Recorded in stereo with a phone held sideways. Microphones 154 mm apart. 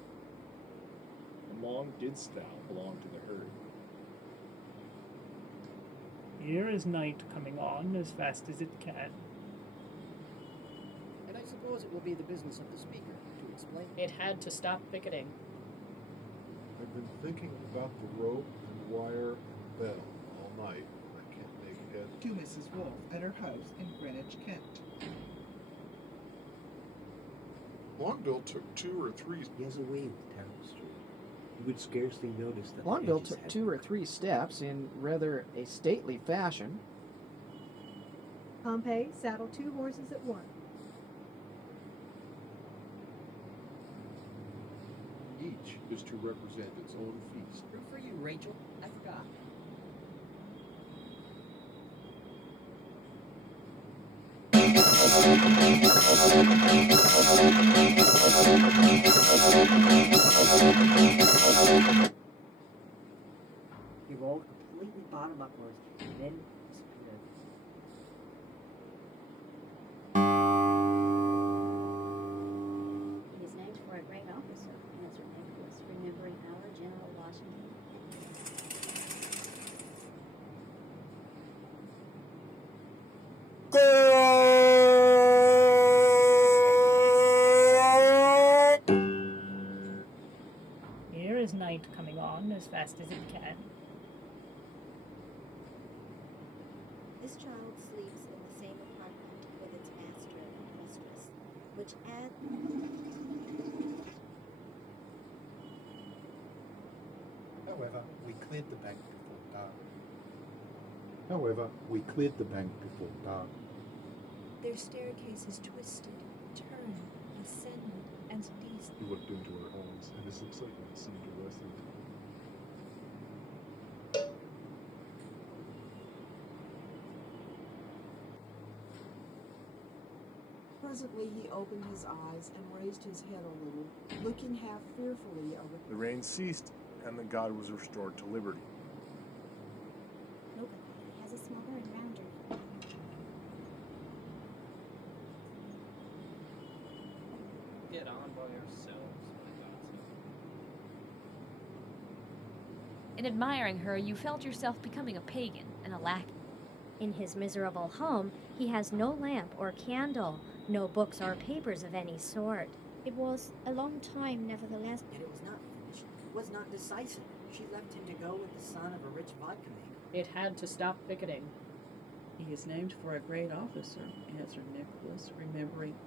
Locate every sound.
1.5 s a man speaking: 60° right (ahead or behind), 1.8 m
6.4 s a woman speaking: 60° right (ahead or behind), 0.9 m
11.3 s a man speaking: 75° right (ahead or behind), 0.7 m
14.0 s a woman speaking: 60° left (ahead or behind), 0.8 m
16.8 s a man speaking: 80° right, 1.6 m
22.2 s a woman speaking: 65° right (ahead or behind), 1.9 m
28.0 s a man speaking: 85° right, 1.3 m
29.6 s a man speaking: 70° right (ahead or behind), 1.3 m
32.8 s a man speaking: 30° right (ahead or behind), 0.5 m
38.6 s a woman speaking: 5° left (ahead or behind), 0.8 m
45.4 s a man speaking: 70° right (ahead or behind), 1.2 m
47.7 s a man speaking: 80° right, 2.5 m
54.5 s an alarm: 80° right, 2.5 m
64.1 s a man speaking: 70° right (ahead or behind), 1.5 m
70.2 s a guitar: 55° right (ahead or behind), 0.9 m
73.3 s a woman speaking: 60° right (ahead or behind), 1.5 m
78.1 s a bird: 70° right (ahead or behind), 2.5 m
83.7 s a shout: 15° left (ahead or behind), 0.5 m
88.9 s a piano: 45° left (ahead or behind), 0.6 m
91.1 s a woman speaking: 65° right (ahead or behind), 1.3 m
97.2 s a woman speaking: 60° right (ahead or behind), 1.4 m
102.4 s a splash: 70° right (ahead or behind), 2.5 m
107.7 s a man speaking: 75° right (ahead or behind), 2.5 m
111.3 s a man speaking: 55° right (ahead or behind), 0.7 m
114.6 s a woman speaking: 70° right (ahead or behind), 1.0 m
119.0 s a man speaking: 70° right (ahead or behind), 2 m
124.1 s a cowbell: 30° left (ahead or behind), 0.6 m
130.8 s a woman speaking: 40° left (ahead or behind), 1.0 m
135.9 s a man speaking: 15° left (ahead or behind), 0.5 m
140.6 s a woman speaking: 45° right (ahead or behind), 1.1 m
142.5 s a drawer: 35° right (ahead or behind), 1.2 m
147.7 s a man speaking: 90° right, 1.9 m
153.2 s a woman speaking: centre (ahead or behind), 0.6 m
157.0 s a woman speaking: 5° right (ahead or behind), 0.6 m
163.1 s a woman speaking: 50° right (ahead or behind), 0.8 m
165.1 s a man speaking: 65° right (ahead or behind), 1.5 m
170.1 s a woman speaking: 75° right (ahead or behind), 0.8 m
172.4 s a woman speaking: 70° right (ahead or behind), 1.0 m